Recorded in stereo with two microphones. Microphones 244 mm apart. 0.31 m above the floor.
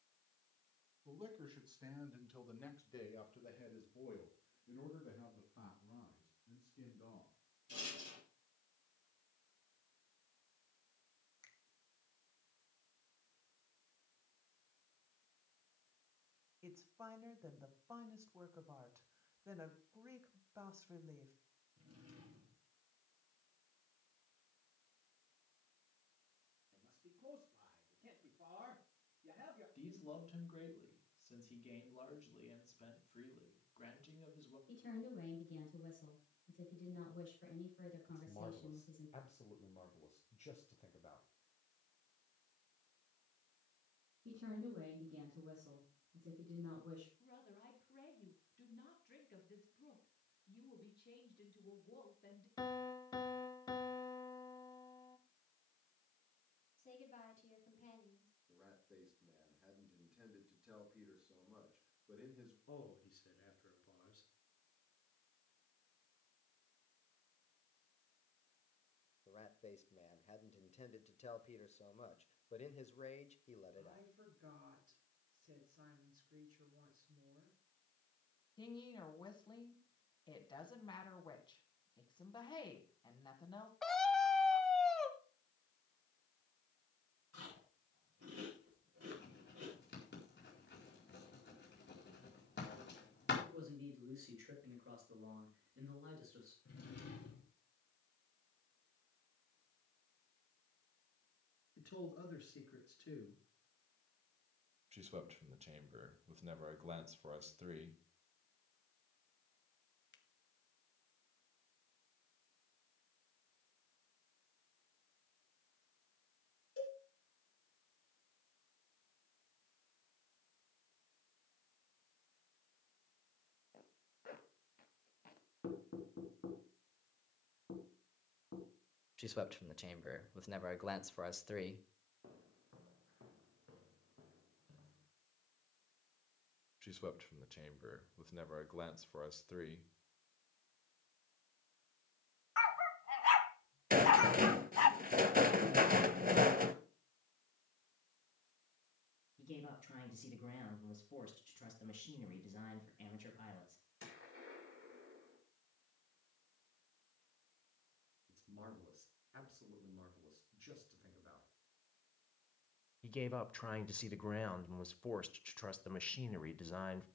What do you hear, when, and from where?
1.1 s a man speaking: 30° right (ahead or behind), 3 m; by 7.3 s 65° left (ahead or behind), 5.5 m
7.7 s a rattle: 80° right, 8 m
11.4 s a finger snap: 20° left (ahead or behind), 1.7 m
16.6 s a woman speaking: 10° right (ahead or behind), 1.9 m
21.8 s a drawer: 85° right, 3 m
26.7 s a man speaking: 45° right (ahead or behind), 5.5 m
29.8 s a man speaking: 30° left (ahead or behind), 4 m
34.7 s a woman speaking: 50° left (ahead or behind), 7.5 m
38.1 s a man speaking: 30° left (ahead or behind), 1.5 m
44.2 s a woman speaking: 70° right (ahead or behind), 4 m
47.2 s a woman speaking: 45° left (ahead or behind), 5 m
52.6 s a piano: 15° left (ahead or behind), 0.8 m
56.8 s a woman speaking: 35° left (ahead or behind), 4.5 m
58.5 s a man speaking: centre (ahead or behind), 4.5 m
62.7 s a man speaking: 70° left (ahead or behind), 3.5 m
69.3 s a man speaking: 25° left (ahead or behind), 1.0 m
73.8 s a woman speaking: 70° right (ahead or behind), 6 m
78.6 s a woman speaking: 20° left (ahead or behind), 2.5 m
83.8 s a scream: centre (ahead or behind), 2 m
87.3 s chewing: 80° right, 8 m
89.1 s writing: 50° left (ahead or behind), 4.5 m
93.5 s a man speaking: 65° right (ahead or behind), 7 m
96.7 s a drawer: 85° left, 4.5 m
101.8 s a man speaking: 75° left (ahead or behind), 5 m
104.9 s a man speaking: 25° right (ahead or behind), 1.5 m
110.1 s a finger snap: 50° left (ahead or behind), 1.5 m
116.8 s a cowbell: 85° left, 7.5 m
123.7 s a zipper: 40° left (ahead or behind), 1.1 m
125.6 s knocking: 65° left (ahead or behind), 3 m
129.2 s a man speaking: centre (ahead or behind), 0.9 m
132.2 s footsteps: 70° right (ahead or behind), 3 m; by 135.1 s 65° right (ahead or behind), 4.5 m
136.8 s a man speaking: centre (ahead or behind), 0.8 m
142.6 s a dog barking: 80° left, 0.7 m
143.9 s a rattle: 35° right (ahead or behind), 0.7 m
149.4 s a man speaking: 30° left (ahead or behind), 4.5 m
154.0 s a gunshot: 65° right (ahead or behind), 6.5 m
158.3 s a man speaking: 60° right (ahead or behind), 4 m
163.0 s a man speaking: 5° left (ahead or behind), 0.8 m